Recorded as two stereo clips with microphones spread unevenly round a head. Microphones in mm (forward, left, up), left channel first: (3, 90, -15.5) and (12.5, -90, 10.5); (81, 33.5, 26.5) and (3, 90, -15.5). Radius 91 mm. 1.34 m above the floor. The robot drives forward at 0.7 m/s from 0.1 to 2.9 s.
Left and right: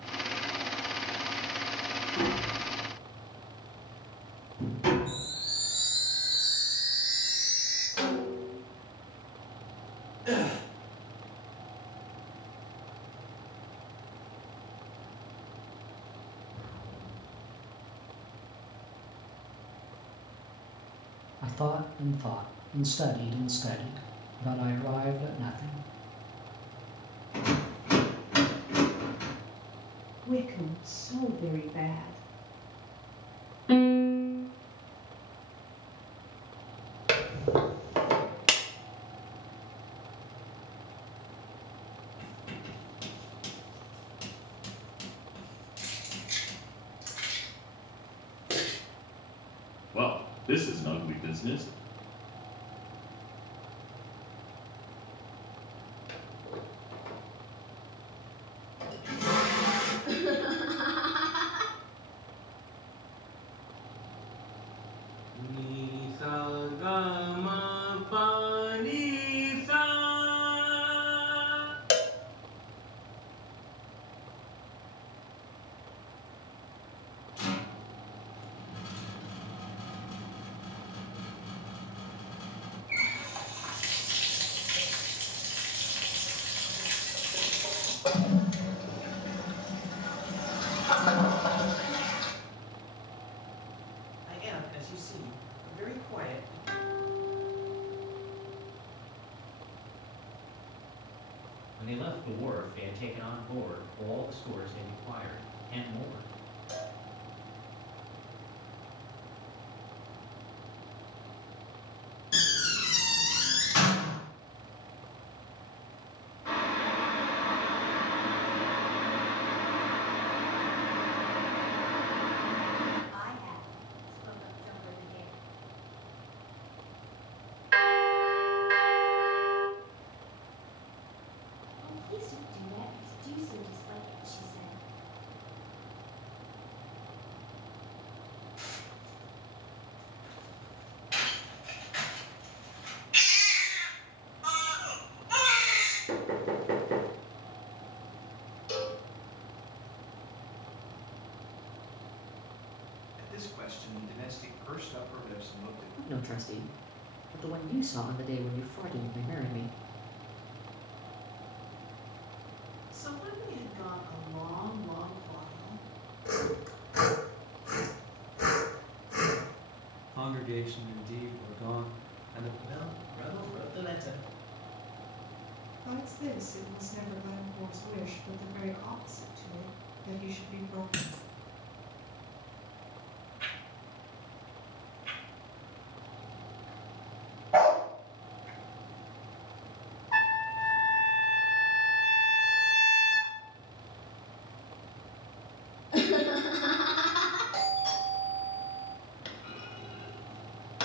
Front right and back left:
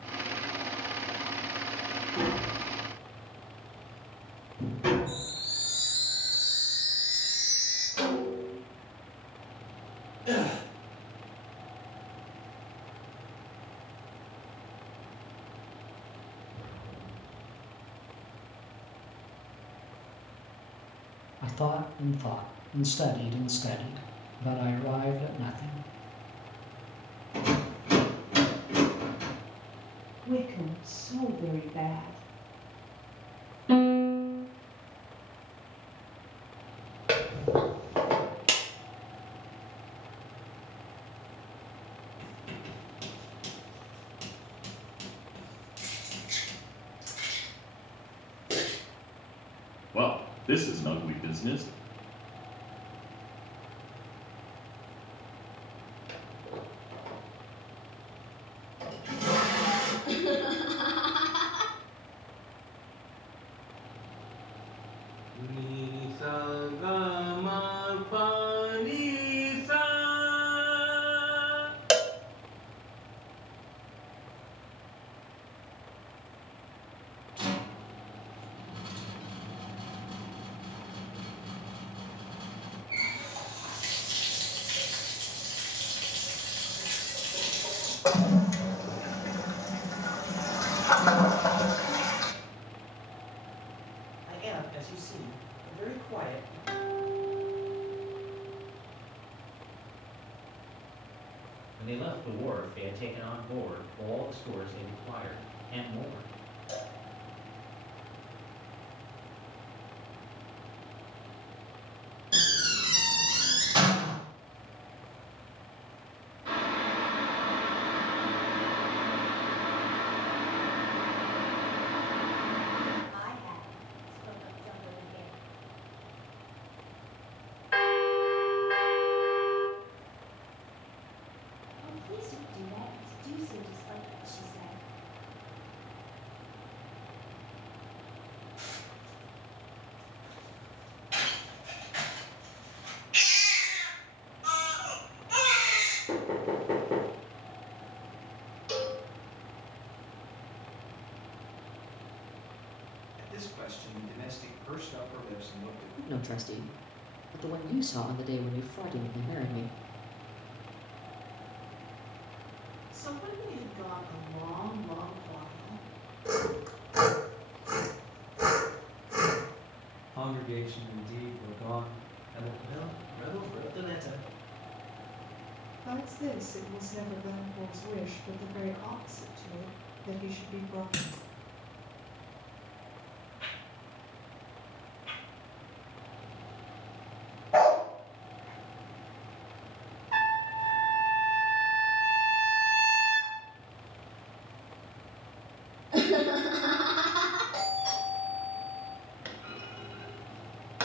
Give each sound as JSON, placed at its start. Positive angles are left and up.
{"t": 2.1, "sound": "tapping", "azimuth_deg": -140, "distance_m": 1.4}
{"t": 5.1, "sound": "a chime", "azimuth_deg": -175, "distance_m": 2.5}
{"t": 8.0, "sound": "a snare drum", "azimuth_deg": -170, "distance_m": 1.8}
{"t": 10.2, "sound": "a gasp", "azimuth_deg": -165, "distance_m": 1.8}
{"t": 16.5, "sound": "an explosion", "azimuth_deg": -170, "distance_m": 1.8}
{"t": 21.4, "sound": "a man speaking", "azimuth_deg": -15, "distance_m": 0.9}
{"t": 27.3, "sound": "a rattle", "azimuth_deg": 170, "distance_m": 2.5}
{"t": 30.2, "sound": "a woman speaking", "azimuth_deg": 170, "distance_m": 2.0}
{"t": 33.7, "sound": "a piano", "azimuth_deg": 180, "distance_m": 3.0}
{"t": 37.1, "sound": "a toilet flushing", "azimuth_deg": -145, "distance_m": 0.9}
{"t": 38.5, "sound": "a clap", "azimuth_deg": -175, "distance_m": 0.6}
{"t": 42.2, "sound": "writing", "azimuth_deg": 160, "distance_m": 1.6}
{"t": 45.8, "sound": "keys jangling", "azimuth_deg": -165, "distance_m": 1.2}
{"t": 49.9, "sound": "a man speaking", "azimuth_deg": 20, "distance_m": 0.8}
{"t": 56.1, "sound": "a toilet flushing", "azimuth_deg": 150, "distance_m": 1.4}
{"t": 60.0, "sound": "laughter", "azimuth_deg": -10, "distance_m": 1.1}
{"t": 65.3, "sound": "singing", "azimuth_deg": -155, "distance_m": 1.5}
{"t": 71.9, "sound": "a cowbell", "azimuth_deg": 55, "distance_m": 0.6}
{"t": 77.4, "sound": "a rattle", "azimuth_deg": 110, "distance_m": 1.1}
{"t": 82.9, "sound": "a running tap", "azimuth_deg": -145, "distance_m": 0.5}
{"t": 88.0, "sound": "a toilet flushing", "azimuth_deg": 35, "distance_m": 0.5}
{"t": 94.3, "sound": "a man speaking", "azimuth_deg": -175, "distance_m": 2.0}
{"t": 96.7, "sound": "a guitar", "azimuth_deg": 50, "distance_m": 1.4}
{"t": 101.8, "sound": "a man speaking", "azimuth_deg": 180, "distance_m": 3.0}
{"t": 106.7, "sound": "a cowbell", "azimuth_deg": 0, "distance_m": 1.3}
{"t": 112.3, "sound": "a door slam", "azimuth_deg": 95, "distance_m": 1.0}
{"t": 116.5, "sound": "boiling", "azimuth_deg": 165, "distance_m": 1.3}
{"t": 123.1, "sound": "a woman speaking", "azimuth_deg": 175, "distance_m": 1.8}
{"t": 127.7, "sound": "a bell", "azimuth_deg": -120, "distance_m": 0.7}
{"t": 131.8, "sound": "a woman speaking", "azimuth_deg": -150, "distance_m": 2.0}
{"t": 138.6, "sound": "dishes clattering", "azimuth_deg": -175, "distance_m": 2.5}
{"t": 143.1, "sound": "a baby crying", "azimuth_deg": -160, "distance_m": 1.4}
{"t": 146.1, "sound": "knocking", "azimuth_deg": -135, "distance_m": 1.6}
{"t": 148.7, "sound": "a cowbell", "azimuth_deg": 60, "distance_m": 1.6}
{"t": 153.2, "sound": "a man speaking", "azimuth_deg": 175, "distance_m": 2.5}
{"t": 156.0, "sound": "a man speaking", "azimuth_deg": 15, "distance_m": 1.0}
{"t": 162.9, "sound": "a woman speaking", "azimuth_deg": -160, "distance_m": 2.5}
{"t": 166.2, "sound": "sawing", "azimuth_deg": 70, "distance_m": 1.5}
{"t": 170.1, "sound": "a man speaking", "azimuth_deg": -135, "distance_m": 1.3}
{"t": 172.6, "sound": "a man speaking", "azimuth_deg": -145, "distance_m": 2.0}
{"t": 175.8, "sound": "a woman speaking", "azimuth_deg": -145, "distance_m": 2.0}
{"t": 180.9, "sound": "a dropped coin", "azimuth_deg": -20, "distance_m": 1.1}
{"t": 183.4, "sound": "a whoosh", "azimuth_deg": -120, "distance_m": 0.7}
{"t": 187.5, "sound": "a dog barking", "azimuth_deg": -30, "distance_m": 1.0}
{"t": 190.1, "sound": "a trumpet", "azimuth_deg": 170, "distance_m": 1.4}
{"t": 195.9, "sound": "laughter", "azimuth_deg": 150, "distance_m": 0.9}
{"t": 197.5, "sound": "a doorbell", "azimuth_deg": -145, "distance_m": 1.3}
{"t": 199.2, "sound": "a clunk", "azimuth_deg": 50, "distance_m": 0.6}